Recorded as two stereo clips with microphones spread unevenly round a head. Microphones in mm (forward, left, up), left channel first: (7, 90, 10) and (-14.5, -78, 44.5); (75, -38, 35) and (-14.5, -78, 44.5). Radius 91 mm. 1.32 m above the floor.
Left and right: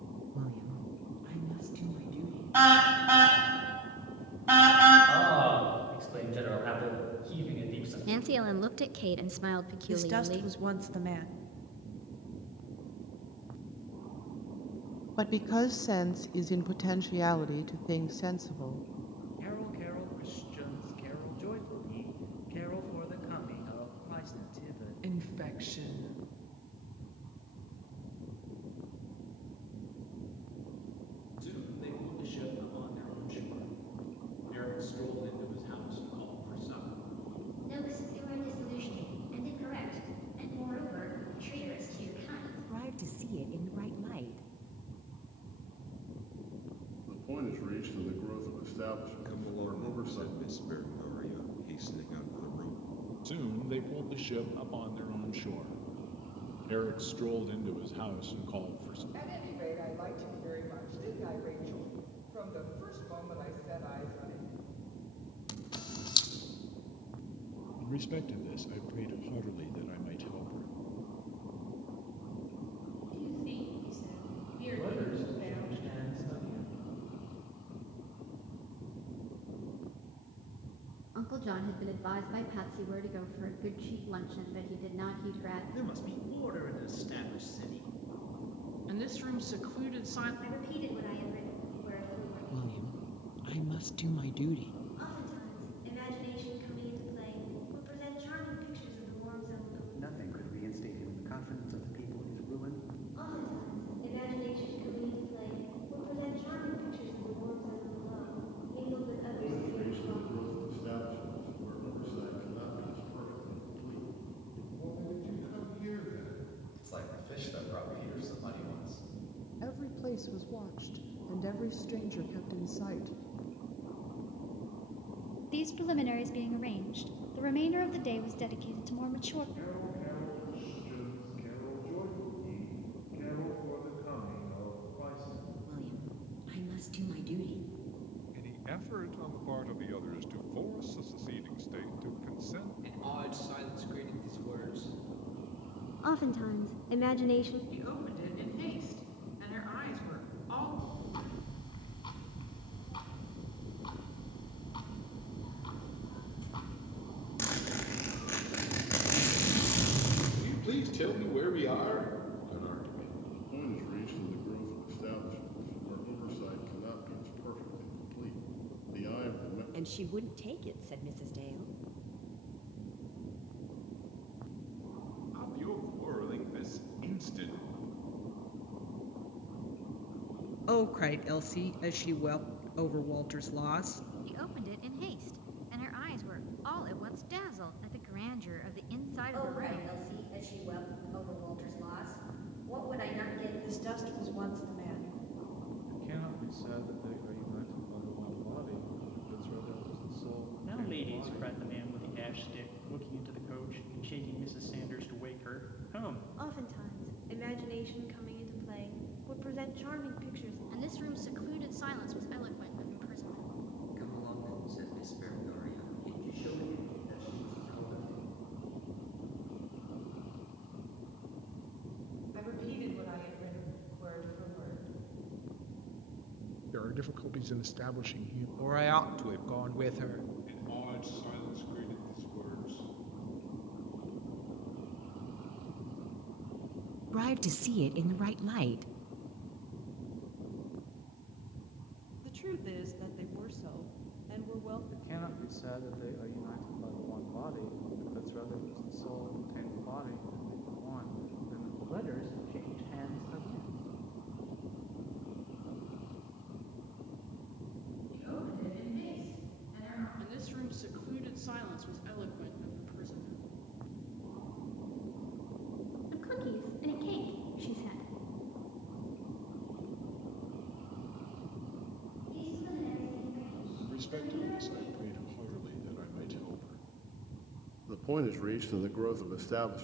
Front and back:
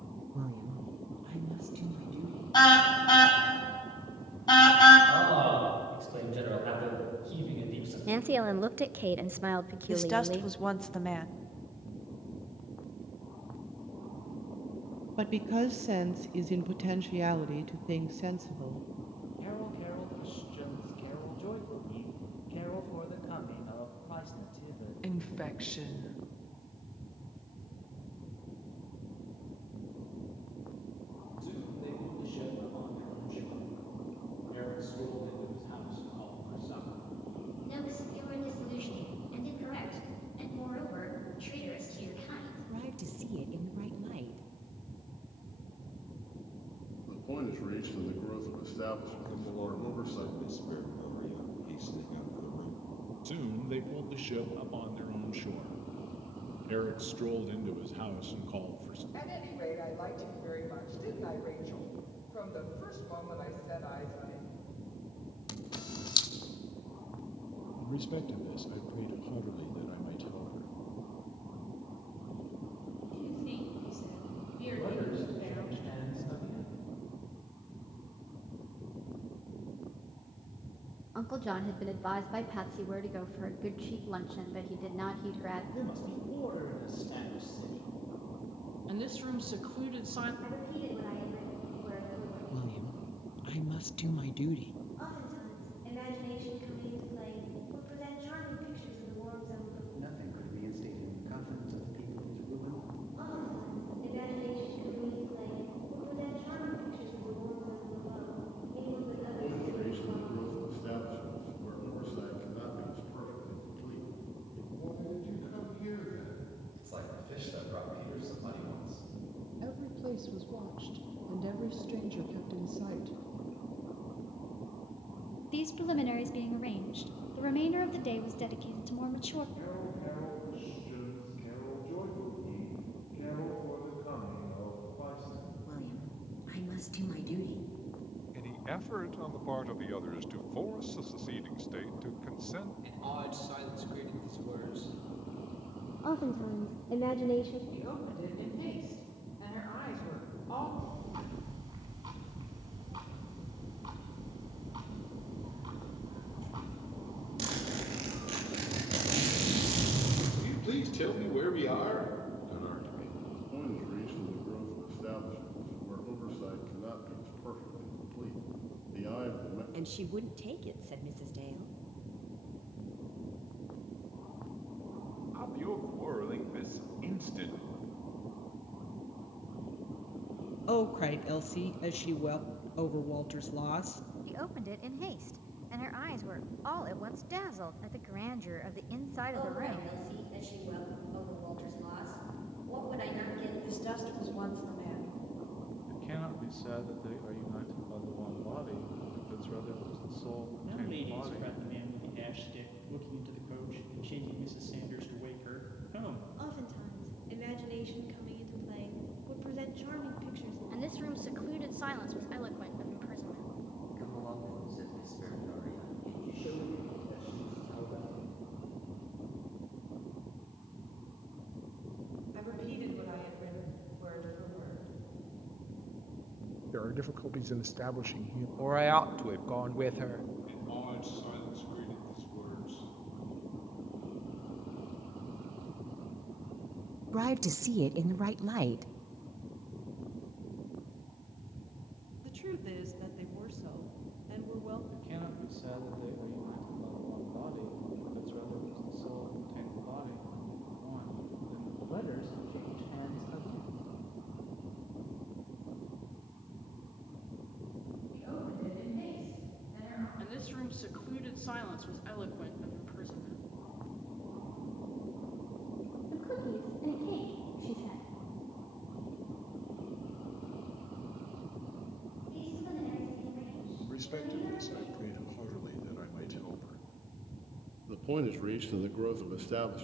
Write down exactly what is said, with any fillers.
William, I must do my duty. Ah, exclaimed General Apple, heaving a deep sigh. Nancy Ellen looked at Kate and smiled peculiarly. This dust was once the man. But because sense is in potentiality to things sensible. Carol, carol, Christians, carol joyfully, carol for the coming of Christ nativity. Infection. Soon they put the ship upon their own shore. Harold strolled into his house and called for supper. Notice they were disillusioning and incorrect, and moreover, traitorous to your kind. Strive to see it in the right light. The point is reached in the growth of establishment. And the Lord oversight they spared Maria, hastening out of the room. Soon they pulled the ship upon their own shore. Eric strolled into his house and called for supper. At any rate, I liked him very much, didn't I, Rachel? From the first moment I set eyes on him. In respect to this, I prayed heartily that I might help her. Do you think, he said, we are letters found and studied? Uncle John had been advised by Patsy where to go for a good cheap luncheon, but he did not heed her advice. There must be order in an established city. And this room secluded, silent. I repeated what I had written, where I could write. William, I must do my duty. Oftentimes, imagination coming into play will present charming pictures of the warm summer. Nothing could reinstate him in the confidence of the people of his ruin. Oftentimes, imagination coming into play will present charming pictures of the warm summer below, mingled with other strange growth of establishments where oversight cannot be as perfectly complete. Why did you come here then? It's like the fish that brought me here some muddy ones. Every place was watched, and every stranger kept in sight. These preliminaries being arranged, the remainder of the day was dedicated to more mature. Carol, carol, Christians, carol joyfully, carol for the coming of Christ. William, I must do my duty. Any effort on the part of the others to force the seceding state to consent? An odd silence greeted these words. Oftentimes, imagination. She opened it in haste, and her eyes were all. Will you please tell me where we are? Don't argue me. The point is reached in the growth of establishments where oversight cannot be as perfectly complete. The eye of the. And she wouldn't take it, said Missus Dale. Stop your quarreling this instant. Oh, cried Elsie as she wept over Walter's loss. She opened it in haste, and her eyes were all at once dazzled at the grandeur of the inside of the room. Oh, cried Elsie as she wept over Walter's loss. What would I not get? This dust was once the man. It cannot be said that they are united by the one body, because rather it was the soul. Now, ladies, cried the man with the ash stick, looking into the coach and shaking Missus Sanders to wake her. Come. Oftentimes, imagination coming into play would present charming pictures, and this room's secluded silence was eloquent of imprisonment. Come along then, said Miss Berengaria, and you show me that she was tell nothing. I repeated what I had written, word for word. There are difficulties in establishing him, or I ought to have gone with her. An odd silence greeted these words. Strive to see it in the right light. The truth is that they were so, and were welcome. It cannot be said that they are united by the one body, because rather it was the soul contained the body, and make it one. Then the letters changed hands again. She opened it in haste, and her and this room's secluded silence was eloquent of imprisonment. Some cookies and a cake, she said. These preliminaries being arranged. In respect to this, I prayed heartily that I might help her. The point is reached in the growth of establishment.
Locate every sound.
0.3 s a woman speaking: 85° right, 0.9 m; by 2.4 s 150° right, 3 m
2.5 s a car horn: 20° right, 5.5 m
5.1 s a man speaking: straight behind, 10 m
8.1 s a woman speaking: 85° right, 0.8 m
9.9 s a woman speaking: 60° right, 1.2 m
15.2 s a woman speaking: 160° left, 0.5 m
19.4 s a man speaking: 55° left, 2.0 m
25.0 s a woman speaking: 55° right, 1.6 m
31.4 s a man speaking: 85° left, 4.5 m
37.6 s a woman speaking: straight ahead, 7 m
42.7 s a woman speaking: 175° right, 1.2 m
47.1 s a man speaking: 20° right, 3.5 m
49.2 s a man speaking: 55° left, 1.5 m
53.2 s a man speaking: 160° right, 1.4 m
59.1 s a woman speaking: 25° right, 8 m
65.5 s a camera shutter: 15° left, 0.9 m
67.8 s a man speaking: 55° left, 0.8 m
73.1 s a woman speaking: 35° left, 6 m
74.7 s a man speaking: 15° right, 6 m
81.2 s a woman speaking: 65° right, 1.6 m
85.7 s a man speaking: 80° left, 2 m
88.9 s a woman speaking: 125° right, 2 m
90.4 s a woman speaking: 130° left, 4 m
92.5 s a woman speaking: 30° left, 0.6 m
95.0 s a woman speaking: 105° left, 7.5 m
99.9 s a man speaking: 160° left, 3.5 m
103.2 s a woman speaking: 150° left, 5.5 m
109.2 s a man speaking: 30° left, 9.5 m
114.7 s a man speaking: 35° left, 6.5 m
116.8 s a man speaking: 150° left, 8.5 m
119.6 s a woman speaking: 150° left, 1.1 m
125.5 s a woman speaking: 35° left, 1.1 m
129.6 s a man speaking: 45° left, 3.5 m
135.7 s a woman speaking: 35° right, 2.5 m
138.3 s a man speaking: 60° right, 1.0 m
142.8 s a man speaking: 145° right, 3.5 m
146.0 s a woman speaking: 90° left, 0.5 m
147.7 s a woman speaking: 90° left, 3.5 m
150.8 s ticking: 155° left, 1.7 m
157.4 s a zipper: 160° left, 3 m
160.4 s a man speaking: 25° left, 3 m
163.3 s a man speaking: 120° left, 2.5 m
169.7 s a woman speaking: 150° right, 0.9 m
175.3 s a man speaking: 85° right, 1.9 m
180.7 s a woman speaking: 50° left, 0.7 m
184.3 s a woman speaking: 95° right, 0.8 m
189.3 s a woman speaking: 175° right, 8 m
193.6 s a woman speaking: 5° right, 7.5 m
195.9 s a man speaking: 60° right, 1.8 m
200.7 s a man speaking: 165° left, 2.5 m
206.4 s a woman speaking: 175° right, 2.5 m
210.7 s a woman speaking: 80° right, 2 m
214.0 s a man speaking: 105° left, 4 m
216.2 s a man speaking: 70° left, 3.5 m
222.3 s a woman speaking: 160° right, 7.5 m
226.7 s a man speaking: 90° right, 0.6 m
228.6 s a woman speaking: 80° right, 1.0 m
230.5 s a man speaking: 35° left, 3 m
237.1 s a woman speaking: 100° right, 0.6 m
242.2 s a woman speaking: 155° right, 1.2 m
244.9 s a man speaking: 155° left, 1.8 m
251.8 s a man speaking: 15° right, 1.5 m
258.1 s a woman speaking: 95° left, 7.5 m
260.2 s a woman speaking: 50° right, 3 m
266.1 s a woman speaking: 95° left, 1.6 m
272.3 s a woman speaking: 55° left, 8 m
273.8 s a man speaking: 30° right, 2.5 m
277.9 s a man speaking: 170° right, 1.1 m